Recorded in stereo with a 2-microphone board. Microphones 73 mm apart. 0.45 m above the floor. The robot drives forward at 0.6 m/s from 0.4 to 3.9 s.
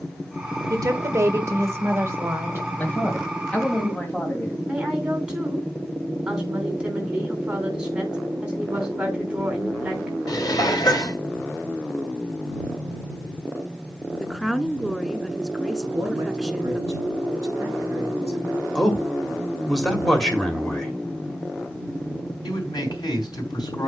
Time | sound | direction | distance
0.7 | a woman speaking | 45° right (ahead or behind) | 1.5 m
2.8 | a man speaking | 20° left (ahead or behind) | 1.6 m
4.7 | a woman speaking | 15° right (ahead or behind) | 3.5 m
10.3 | dishes clattering | 65° left (ahead or behind) | 1.1 m
14.2 | a woman speaking | 5° left (ahead or behind) | 0.9 m
15.8 | a man speaking | 40° right (ahead or behind) | 5.5 m
18.8 | a man speaking | 10° left (ahead or behind) | 2 m
22.4 | a man speaking | 70° left (ahead or behind) | 3.5 m